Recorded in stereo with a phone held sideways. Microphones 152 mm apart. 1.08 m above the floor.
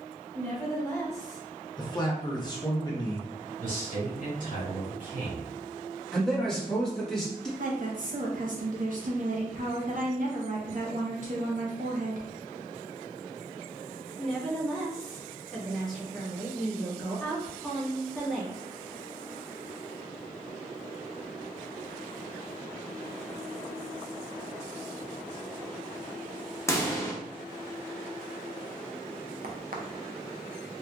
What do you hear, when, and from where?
0.3 s a woman speaking: 15° left (ahead or behind), 1.9 m
1.8 s a man speaking: 30° left (ahead or behind), 1.1 m
3.6 s a man speaking: 60° right (ahead or behind), 1.8 m
6.1 s a man speaking: 5° left (ahead or behind), 1.3 m
7.6 s a woman speaking: 60° right (ahead or behind), 1.1 m
14.2 s a woman speaking: 5° left (ahead or behind), 1.7 m
26.7 s a pop: 20° left (ahead or behind), 0.8 m
29.4 s a crack: 70° right (ahead or behind), 0.6 m